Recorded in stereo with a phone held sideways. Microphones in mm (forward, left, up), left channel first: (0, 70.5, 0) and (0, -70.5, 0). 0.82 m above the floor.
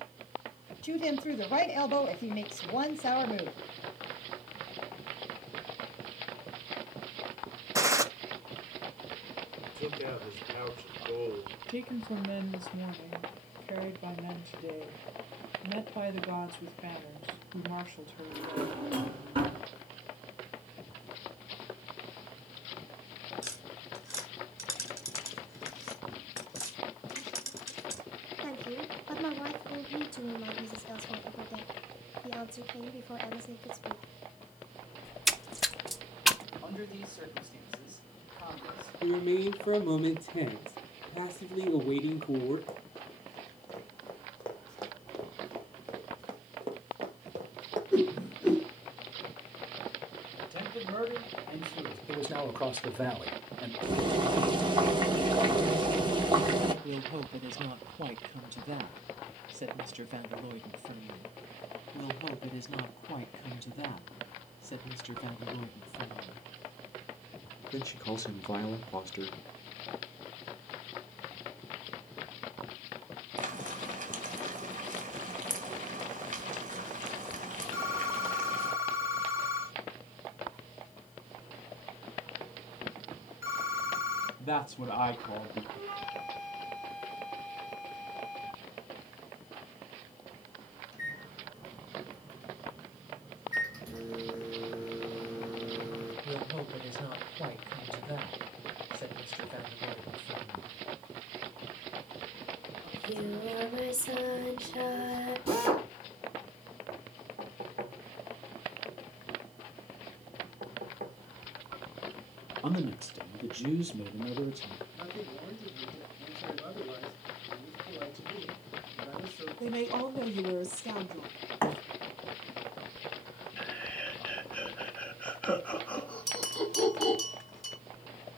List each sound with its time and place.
0.8 s a woman speaking: 55° left (ahead or behind), 0.9 m
7.8 s a gunshot: 20° right (ahead or behind), 0.6 m
9.6 s a man speaking: 70° right (ahead or behind), 2.5 m
11.7 s a woman speaking: 65° right (ahead or behind), 1.7 m
18.3 s a drawer: 35° right (ahead or behind), 6 m
23.4 s tapping: 20° right (ahead or behind), 5.5 m
28.4 s a woman speaking: 5° left (ahead or behind), 1.4 m
35.0 s a splash: centre (ahead or behind), 0.8 m
36.6 s a man speaking: 10° right (ahead or behind), 4 m
39.0 s a man speaking: 40° left (ahead or behind), 1.7 m
42.7 s running footsteps: 25° left (ahead or behind), 3.5 m; by 47.8 s 60° right (ahead or behind), 2 m
47.9 s a whoosh: 5° right (ahead or behind), 2 m
50.4 s a man speaking: 30° right (ahead or behind), 3.5 m
52.1 s a man speaking: 10° right (ahead or behind), 1.4 m
53.8 s boiling: 35° right (ahead or behind), 1.4 m
56.8 s a woman speaking: 55° right (ahead or behind), 0.8 m
61.9 s a woman speaking: 45° left (ahead or behind), 1.3 m
67.7 s a man speaking: 20° left (ahead or behind), 1.1 m
73.4 s frying: 60° right (ahead or behind), 1.6 m
77.7 s a phone ringing: 20° right (ahead or behind), 2.5 m
84.4 s a man speaking: 45° left (ahead or behind), 1.1 m
85.7 s a flute: 60° right (ahead or behind), 4 m
90.9 s a microwave: 25° right (ahead or behind), 3.5 m
96.2 s a woman speaking: 30° right (ahead or behind), 4 m
102.8 s singing: 70° right (ahead or behind), 2.5 m
105.5 s a drill: 40° right (ahead or behind), 5.5 m
107.4 s knocking: 85° right, 1.5 m
112.6 s a man speaking: 45° right (ahead or behind), 1.3 m
114.9 s a man speaking: 20° right (ahead or behind), 5.5 m
119.6 s a woman speaking: 50° right (ahead or behind), 2 m
121.6 s a thud: 15° left (ahead or behind), 1.6 m
123.6 s laughter: 10° left (ahead or behind), 1.5 m
126.3 s a bell: centre (ahead or behind), 3.5 m